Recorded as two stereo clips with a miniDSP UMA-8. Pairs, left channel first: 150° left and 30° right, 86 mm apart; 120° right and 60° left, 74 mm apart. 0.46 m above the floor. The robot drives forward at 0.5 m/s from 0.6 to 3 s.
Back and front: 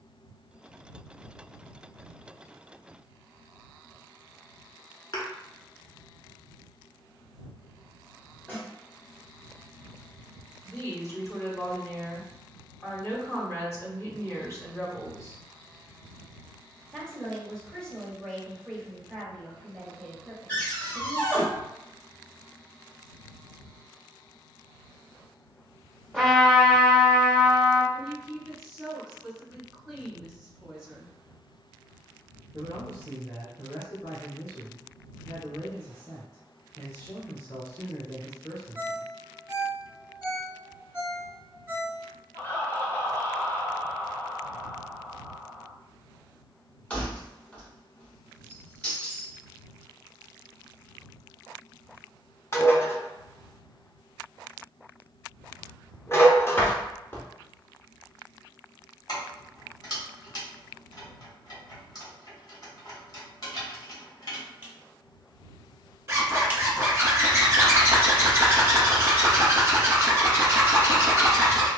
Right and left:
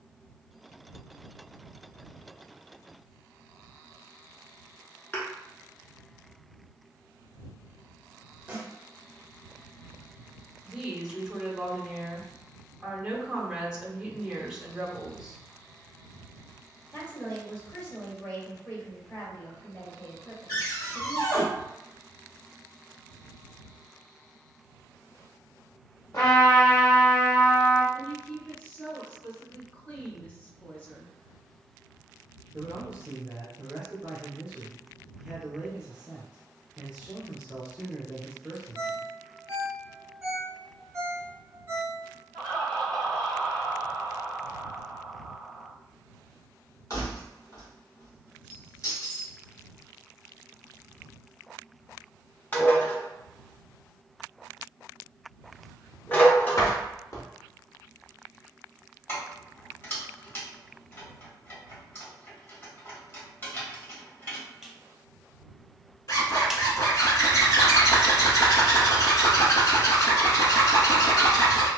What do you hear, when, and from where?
5.1 s a thud: 175° left, 0.9 m
8.5 s a snare drum: 110° left, 1.0 m
10.6 s a woman speaking: 135° left, 0.9 m
16.9 s a woman speaking: 130° right, 1.3 m
20.5 s a cupboard door: 145° right, 1.7 m
26.1 s a trumpet: 130° right, 0.8 m
27.9 s a woman speaking: 100° right, 0.9 m
32.5 s a man speaking: 135° left, 1.5 m
38.8 s a ringtone: 35° left, 0.8 m
42.3 s laughter: 170° left, 0.8 m
46.9 s keys jangling: 140° right, 1.1 m
52.5 s dishes clattering: 170° right, 0.6 m
56.6 s a door slam: 155° right, 0.6 m
59.1 s keys jangling: 175° right, 1.3 m
64.6 s a clap: 15° right, 0.5 m
66.1 s a zipper: 90° right, 1.0 m